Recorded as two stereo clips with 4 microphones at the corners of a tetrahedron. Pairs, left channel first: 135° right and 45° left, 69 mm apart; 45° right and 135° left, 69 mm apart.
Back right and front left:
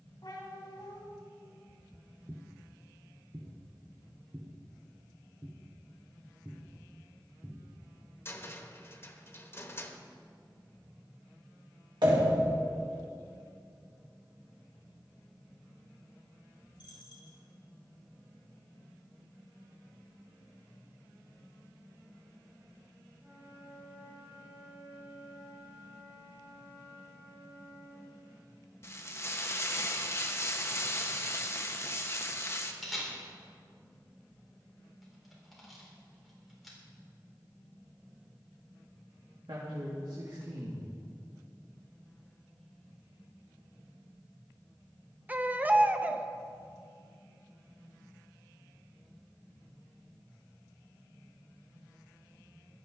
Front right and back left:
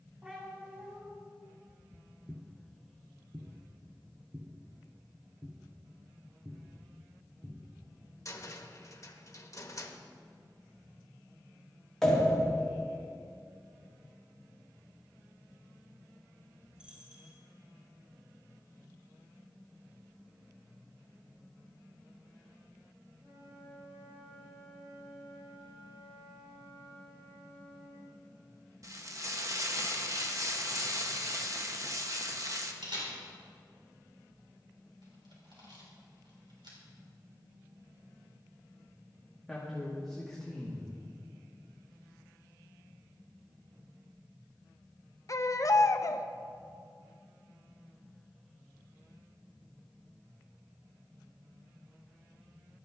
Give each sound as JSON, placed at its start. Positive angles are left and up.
{"t": 0.2, "sound": "a cat meowing", "azimuth_deg": -155, "distance_m": 4.0}
{"t": 1.7, "sound": "footsteps", "azimuth_deg": 60, "distance_m": 1.4}
{"t": 8.2, "sound": "a cupboard door", "azimuth_deg": -85, "distance_m": 1.1}
{"t": 12.0, "sound": "a pop", "azimuth_deg": 40, "distance_m": 3.5}
{"t": 16.8, "sound": "a dropped coin", "azimuth_deg": -150, "distance_m": 5.5}
{"t": 23.2, "sound": "a flute", "azimuth_deg": 110, "distance_m": 5.5}
{"t": 28.8, "sound": "frying", "azimuth_deg": 175, "distance_m": 1.1}
{"t": 32.8, "sound": "a camera shutter", "azimuth_deg": 135, "distance_m": 4.0}
{"t": 39.5, "sound": "a man speaking", "azimuth_deg": 45, "distance_m": 2.5}
{"t": 45.3, "sound": "a baby crying", "azimuth_deg": -15, "distance_m": 0.7}